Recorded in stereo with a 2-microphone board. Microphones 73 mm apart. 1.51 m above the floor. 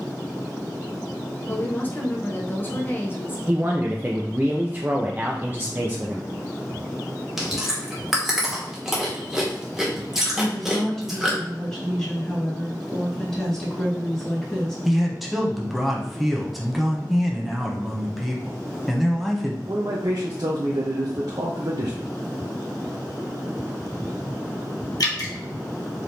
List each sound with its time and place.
1.5 s a woman speaking: 25° left (ahead or behind), 0.9 m
3.5 s a man speaking: 25° right (ahead or behind), 0.5 m
7.4 s chewing: 5° right (ahead or behind), 1.3 m
10.3 s a woman speaking: 10° left (ahead or behind), 1.8 m
14.8 s a man speaking: centre (ahead or behind), 0.9 m
19.7 s a man speaking: 70° right (ahead or behind), 0.7 m
25.0 s dripping: 60° left (ahead or behind), 0.9 m